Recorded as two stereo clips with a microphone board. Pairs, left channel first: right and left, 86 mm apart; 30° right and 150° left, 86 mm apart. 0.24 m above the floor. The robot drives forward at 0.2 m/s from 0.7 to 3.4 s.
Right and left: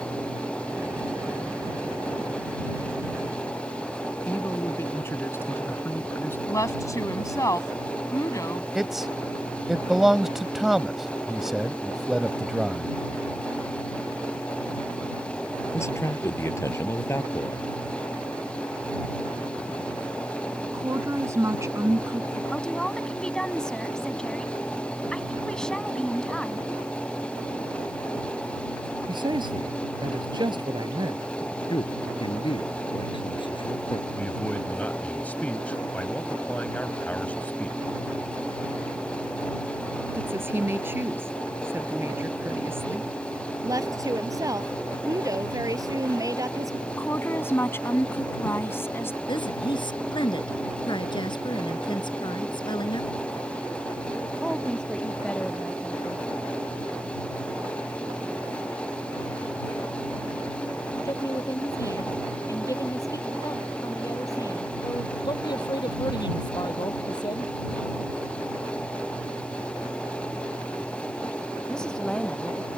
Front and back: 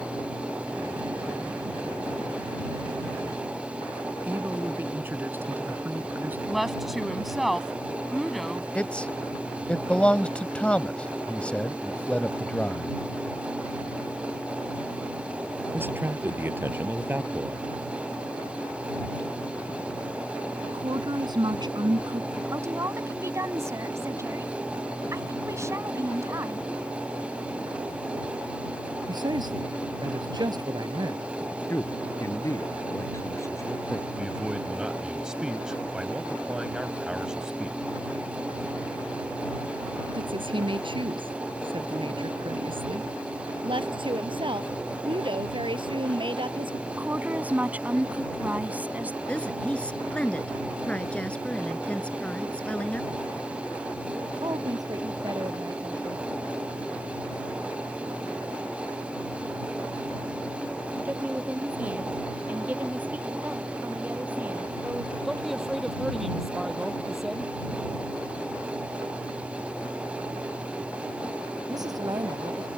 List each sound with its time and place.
4.2 s a man speaking: 145° right
6.5 s a woman speaking: 125° right
8.8 s a man speaking: 10° left
15.7 s a man speaking: 145° right
20.6 s a woman speaking: 140° left
22.5 s a woman speaking: 170° right
29.1 s a man speaking: 115° left
31.7 s a man speaking: 85° right
34.1 s a man speaking: 140° right
40.1 s a woman speaking: 155° left
43.6 s a woman speaking: 135° left
46.9 s a woman speaking: 145° right
49.3 s a woman speaking: 105° right
54.4 s a woman speaking: 170° right
61.0 s a woman speaking: 140° right
65.2 s a man speaking: 125° right
71.7 s a woman speaking: 170° right